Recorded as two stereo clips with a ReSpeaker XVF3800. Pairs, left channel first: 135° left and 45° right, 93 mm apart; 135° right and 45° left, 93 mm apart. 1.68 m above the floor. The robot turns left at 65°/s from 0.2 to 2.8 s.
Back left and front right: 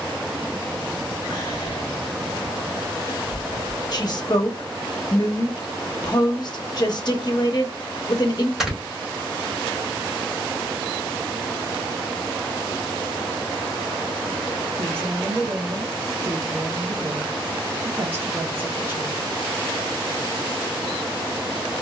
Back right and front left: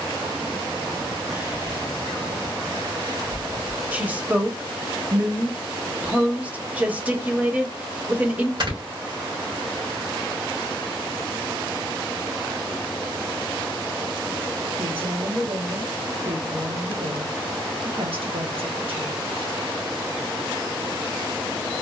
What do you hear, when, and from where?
1.3 s whispering: 130° left, 2 m; by 4.2 s 35° left, 2 m
3.9 s a woman speaking: 115° left, 0.8 m
8.6 s snoring: 40° left, 2.5 m
14.8 s a woman speaking: 20° left, 1.3 m